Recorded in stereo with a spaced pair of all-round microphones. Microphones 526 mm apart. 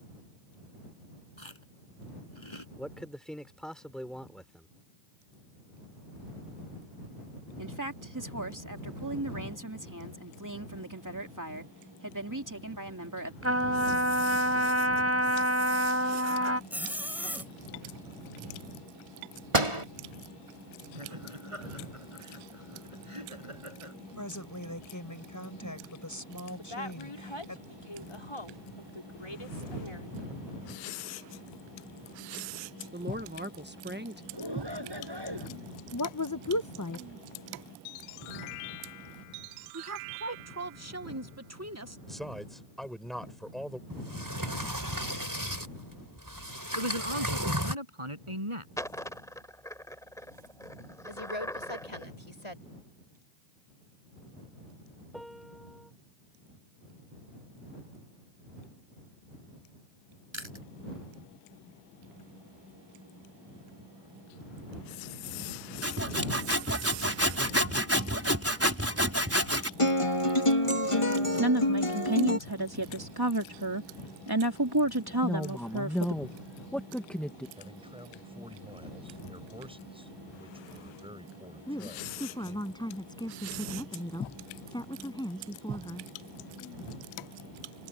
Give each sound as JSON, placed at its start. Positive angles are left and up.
{"t": 1.4, "sound": "chewing", "side_deg": 65}
{"t": 2.8, "sound": "a man speaking", "side_deg": 0}
{"t": 7.6, "sound": "a woman speaking", "side_deg": -35}
{"t": 13.4, "sound": "a trumpet", "side_deg": -30}
{"t": 16.7, "sound": "a zipper", "side_deg": -5}
{"t": 19.5, "sound": "a door slam", "side_deg": -75}
{"t": 20.9, "sound": "laughter", "side_deg": -90}
{"t": 24.2, "sound": "a woman speaking", "side_deg": 35}
{"t": 26.6, "sound": "a woman speaking", "side_deg": 80}
{"t": 32.9, "sound": "a woman speaking", "side_deg": -20}
{"t": 34.3, "sound": "a shout", "side_deg": -50}
{"t": 35.9, "sound": "a woman speaking", "side_deg": 35}
{"t": 39.7, "sound": "a woman speaking", "side_deg": -30}
{"t": 42.1, "sound": "a man speaking", "side_deg": 0}
{"t": 43.9, "sound": "a sliding door", "side_deg": -40}
{"t": 46.8, "sound": "a man speaking", "side_deg": -75}
{"t": 48.8, "sound": "a dropped coin", "side_deg": 5}
{"t": 51.1, "sound": "a woman speaking", "side_deg": 70}
{"t": 55.1, "sound": "a piano", "side_deg": 0}
{"t": 60.3, "sound": "chewing", "side_deg": -65}
{"t": 65.8, "sound": "sawing", "side_deg": -30}
{"t": 69.8, "sound": "a guitar", "side_deg": 80}
{"t": 71.4, "sound": "a woman speaking", "side_deg": -45}
{"t": 75.2, "sound": "a woman speaking", "side_deg": 0}
{"t": 77.6, "sound": "a man speaking", "side_deg": -10}
{"t": 81.7, "sound": "a woman speaking", "side_deg": 10}